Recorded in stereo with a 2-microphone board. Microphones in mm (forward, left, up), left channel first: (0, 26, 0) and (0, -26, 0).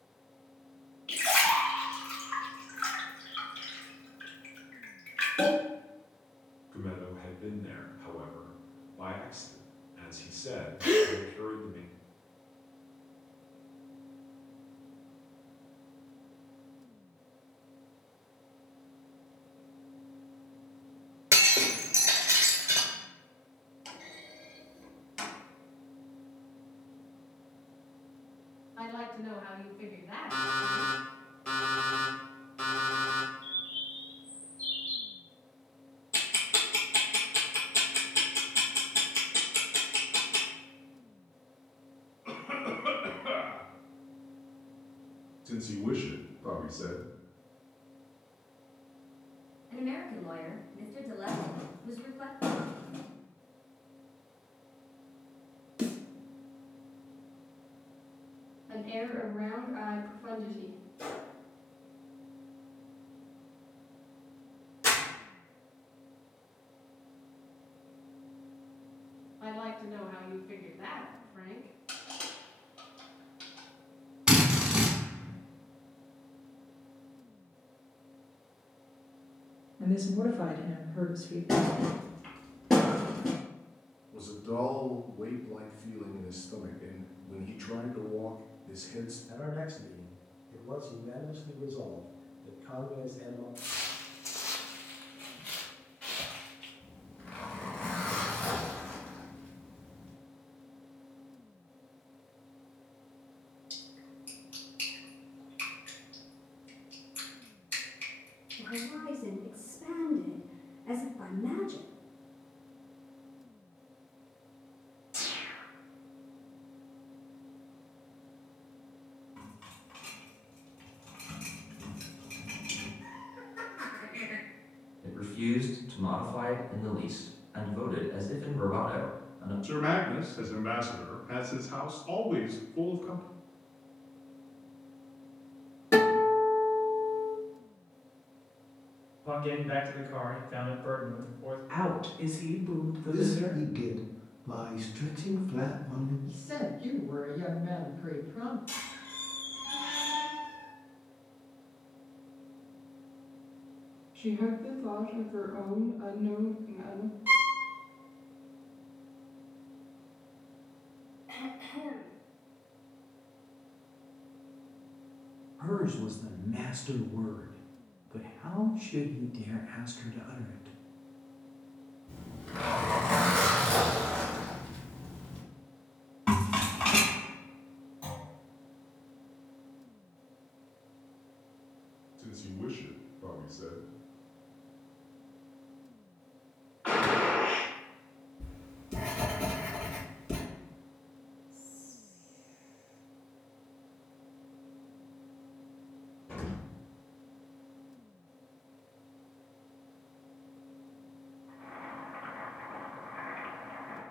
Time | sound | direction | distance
1.1 | a splash | 25° left (ahead or behind) | 1.9 m
6.7 | a man speaking | 45° left (ahead or behind) | 1.5 m
10.8 | a gasp | 20° right (ahead or behind) | 0.7 m
21.3 | breaking glass | 70° right (ahead or behind) | 0.7 m
23.9 | a clunk | centre (ahead or behind) | 1.1 m
28.8 | a woman speaking | 30° left (ahead or behind) | 1.6 m
30.3 | an alarm clock | 20° left (ahead or behind) | 1.5 m
33.4 | a bird | 25° left (ahead or behind) | 0.5 m
36.1 | ticking | 65° left (ahead or behind) | 0.7 m
42.2 | a cough | 15° left (ahead or behind) | 1.1 m
45.5 | a man speaking | 10° right (ahead or behind) | 1.3 m
49.7 | a woman speaking | 5° right (ahead or behind) | 1.1 m
51.3 | a thud | 35° left (ahead or behind) | 1.0 m
55.8 | a snare drum | 15° right (ahead or behind) | 0.9 m
58.7 | a woman speaking | 10° left (ahead or behind) | 1.5 m
61.0 | a gunshot | 30° left (ahead or behind) | 1.7 m
64.8 | crumpling | 60° left (ahead or behind) | 1.2 m
69.4 | a woman speaking | 15° left (ahead or behind) | 1.0 m
71.9 | crushing | 20° left (ahead or behind) | 1.4 m
74.3 | a drill | 15° right (ahead or behind) | 0.7 m
79.8 | a woman speaking | 5° left (ahead or behind) | 1.8 m
81.5 | a thud | 10° left (ahead or behind) | 1.5 m
84.1 | a man speaking | 15° left (ahead or behind) | 1.6 m
89.3 | a man speaking | 25° right (ahead or behind) | 1.1 m
93.5 | footsteps | 45° left (ahead or behind) | 0.7 m
96.8 | a zipper | 25° left (ahead or behind) | 1.9 m
103.7 | a splash | 35° left (ahead or behind) | 1.7 m
108.6 | a woman speaking | 20° left (ahead or behind) | 1.3 m
115.1 | a whoosh | 55° left (ahead or behind) | 1.9 m
119.4 | a rattle | 15° left (ahead or behind) | 1.3 m
123.0 | laughter | 35° left (ahead or behind) | 1.6 m
125.0 | a man speaking | 25° left (ahead or behind) | 2.0 m
129.6 | a man speaking | 5° left (ahead or behind) | 1.7 m
135.9 | a guitar | 50° left (ahead or behind) | 1.5 m
139.2 | a man speaking | 30° left (ahead or behind) | 1.6 m
141.7 | a woman speaking | 15° left (ahead or behind) | 1.6 m
143.1 | a man speaking | 5° right (ahead or behind) | 1.0 m
146.2 | a woman speaking | 15° right (ahead or behind) | 1.7 m
148.7 | a squeak | 45° left (ahead or behind) | 0.7 m
154.2 | a woman speaking | 15° right (ahead or behind) | 1.3 m
157.3 | a violin | 40° right (ahead or behind) | 0.7 m
161.3 | throat clearing | 65° left (ahead or behind) | 1.2 m
165.6 | a man speaking | 20° right (ahead or behind) | 1.1 m
172.1 | a zipper | 15° left (ahead or behind) | 1.8 m
176.3 | a rattle | 20° left (ahead or behind) | 0.9 m
178.0 | a clunk | 30° left (ahead or behind) | 1.3 m
182.2 | a man speaking | 45° left (ahead or behind) | 1.9 m
186.8 | a gunshot | 25° left (ahead or behind) | 1.1 m
188.4 | writing | 10° left (ahead or behind) | 1.6 m
191.5 | whispering | 30° left (ahead or behind) | 2.0 m
196.3 | an explosion | 35° left (ahead or behind) | 1.1 m
201.5 | boiling | 25° right (ahead or behind) | 1.6 m